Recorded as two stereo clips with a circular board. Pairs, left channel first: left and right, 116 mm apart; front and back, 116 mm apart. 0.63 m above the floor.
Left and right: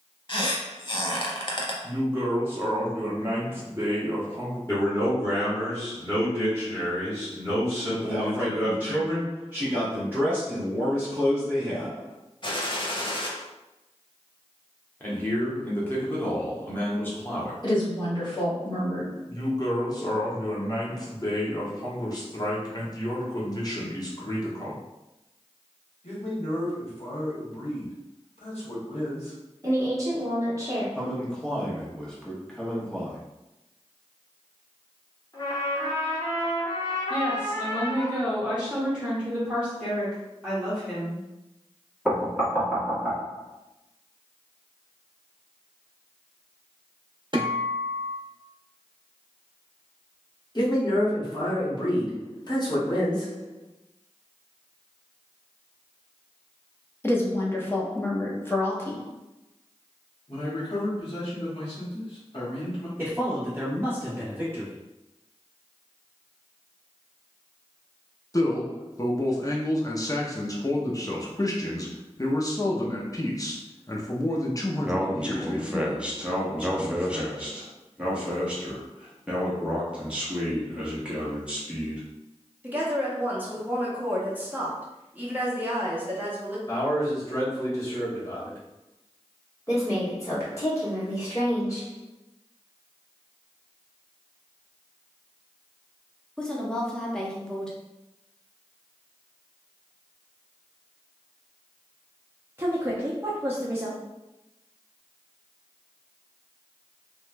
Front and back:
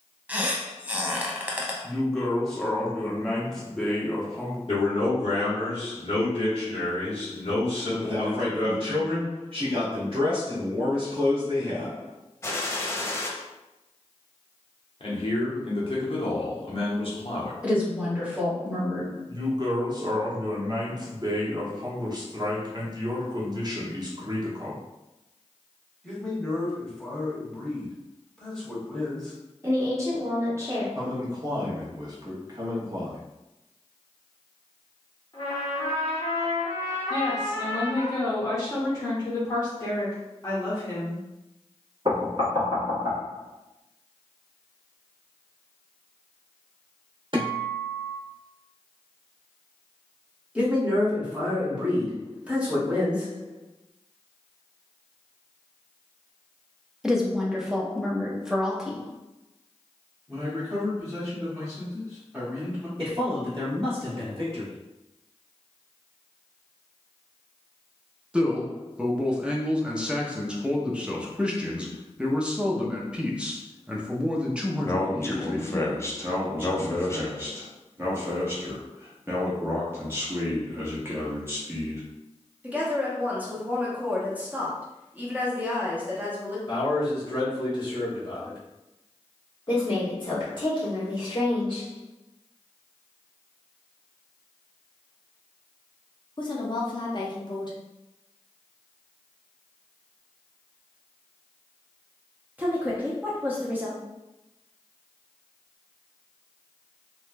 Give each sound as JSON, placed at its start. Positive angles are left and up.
{"t": 0.3, "sound": "a squeak", "azimuth_deg": 110, "distance_m": 0.6}
{"t": 1.8, "sound": "a woman speaking", "azimuth_deg": -75, "distance_m": 0.7}
{"t": 4.7, "sound": "a man speaking", "azimuth_deg": 30, "distance_m": 1.4}
{"t": 8.0, "sound": "a man speaking", "azimuth_deg": -160, "distance_m": 1.2}
{"t": 12.4, "sound": "a gunshot", "azimuth_deg": 60, "distance_m": 0.5}
{"t": 15.0, "sound": "a man speaking", "azimuth_deg": 20, "distance_m": 1.0}
{"t": 17.6, "sound": "a woman speaking", "azimuth_deg": 105, "distance_m": 1.4}
{"t": 19.3, "sound": "a woman speaking", "azimuth_deg": 135, "distance_m": 1.0}
{"t": 26.0, "sound": "a man speaking", "azimuth_deg": 85, "distance_m": 1.4}
{"t": 29.6, "sound": "a woman speaking", "azimuth_deg": -130, "distance_m": 1.1}
{"t": 30.9, "sound": "a man speaking", "azimuth_deg": 170, "distance_m": 0.9}
{"t": 35.3, "sound": "a trumpet", "azimuth_deg": 45, "distance_m": 1.5}
{"t": 37.1, "sound": "a woman speaking", "azimuth_deg": -20, "distance_m": 0.9}
{"t": 39.8, "sound": "a woman speaking", "azimuth_deg": -5, "distance_m": 1.0}
{"t": 42.0, "sound": "knocking", "azimuth_deg": -175, "distance_m": 1.2}
{"t": 47.3, "sound": "a guitar", "azimuth_deg": -135, "distance_m": 0.7}
{"t": 50.5, "sound": "a man speaking", "azimuth_deg": 105, "distance_m": 1.3}
{"t": 57.0, "sound": "a woman speaking", "azimuth_deg": 105, "distance_m": 0.6}
{"t": 60.3, "sound": "a man speaking", "azimuth_deg": 105, "distance_m": 1.1}
{"t": 63.0, "sound": "a man speaking", "azimuth_deg": -160, "distance_m": 1.6}
{"t": 68.3, "sound": "a man speaking", "azimuth_deg": 110, "distance_m": 0.6}
{"t": 74.8, "sound": "a man speaking", "azimuth_deg": -20, "distance_m": 0.5}
{"t": 76.2, "sound": "a man speaking", "azimuth_deg": -155, "distance_m": 1.1}
{"t": 82.6, "sound": "a woman speaking", "azimuth_deg": -130, "distance_m": 0.8}
{"t": 86.7, "sound": "a man speaking", "azimuth_deg": 35, "distance_m": 1.3}
{"t": 89.7, "sound": "a woman speaking", "azimuth_deg": 35, "distance_m": 1.6}
{"t": 96.4, "sound": "a woman speaking", "azimuth_deg": 10, "distance_m": 0.8}
{"t": 102.6, "sound": "a woman speaking", "azimuth_deg": -130, "distance_m": 0.5}